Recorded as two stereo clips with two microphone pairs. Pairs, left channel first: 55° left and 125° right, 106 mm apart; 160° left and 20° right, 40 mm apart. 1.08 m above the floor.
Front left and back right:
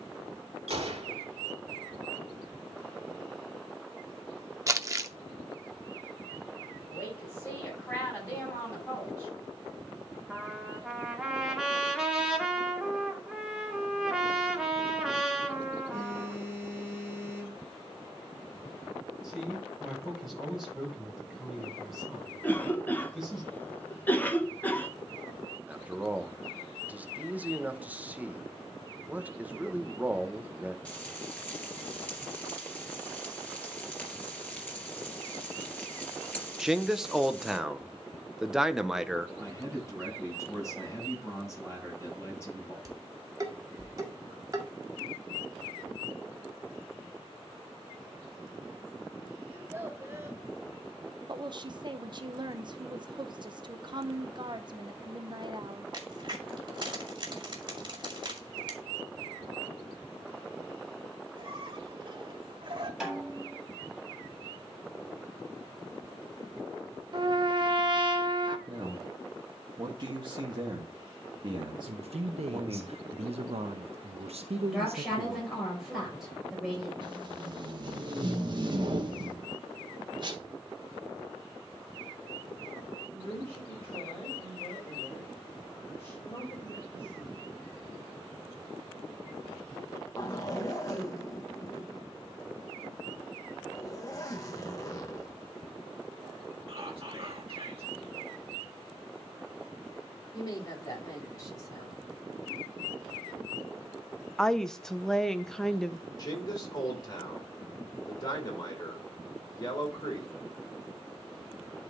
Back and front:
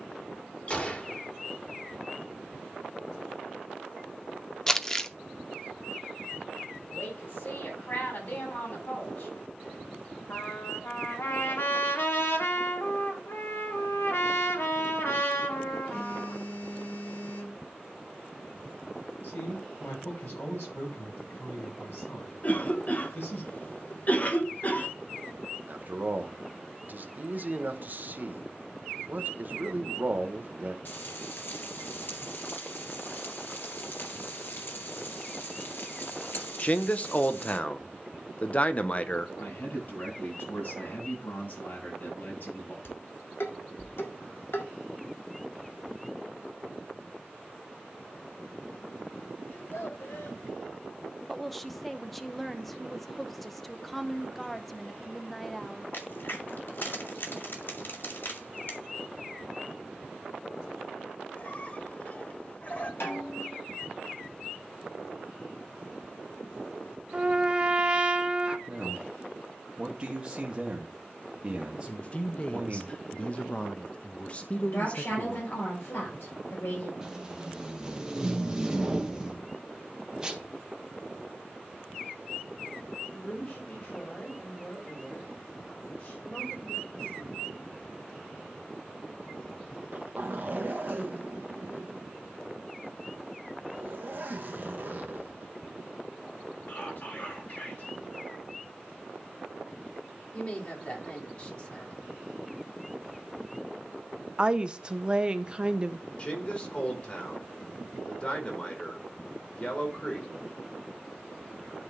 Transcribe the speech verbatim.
We could see a crowd of them on the porch. See, my book is always spoken with the coming of my son. This is... After all, it is easy enough to see what is really wrong with Red. Chingus Oldtown, the dynamiter. I headed directly towards the heavy bronze ladder that led to the vault. What will she say when she learns who was hostess to a common guardsman at the midnight hour? Well, what do you see there? He asked. In a few days, these arrived and were speedily Dark shadow of an arm flapped, the radiant. She tried and got away, but she could not have met the sun. You may have that many, she said. I used to lay in kind of... Chingus Oldtown, the dynamiter, Yellow Creek.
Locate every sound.
0.7 s a gunshot: 140° right, 1.5 m
4.7 s crumpling: 135° right, 0.6 m
6.9 s a woman speaking: 125° left, 7 m
10.3 s a trumpet: 150° left, 1.5 m
15.9 s a phone buzzing: 130° left, 7 m
19.2 s a man speaking: 145° left, 6.5 m
22.4 s a cough: 125° left, 1.1 m
25.7 s a man speaking: 50° right, 0.9 m
30.9 s frying: 130° left, 3.5 m
36.6 s a man speaking: 150° left, 0.6 m
39.4 s a man speaking: 115° left, 7.5 m
42.9 s dishes clattering: 175° left, 1.7 m
49.5 s a child speaking: 165° left, 2.5 m
51.3 s a woman speaking: 110° right, 0.8 m
55.9 s a crack: 170° right, 2.0 m
61.3 s a squeak: 155° right, 1.3 m
63.0 s a snare drum: 150° left, 3.5 m
67.1 s a trumpet: 80° right, 0.8 m
68.7 s a man speaking: 80° right, 1.3 m
71.9 s a man speaking: 140° right, 0.7 m
74.6 s a woman speaking: 145° left, 6.5 m
77.0 s tape being pulled: 85° right, 1.2 m
83.1 s a woman speaking: 120° left, 3 m
89.7 s a zipper: straight ahead, 1.4 m
96.7 s whispering: 165° right, 1.5 m
100.3 s a woman speaking: 110° left, 3 m
104.4 s a woman speaking: 20° right, 0.6 m
106.2 s a man speaking: 105° left, 3 m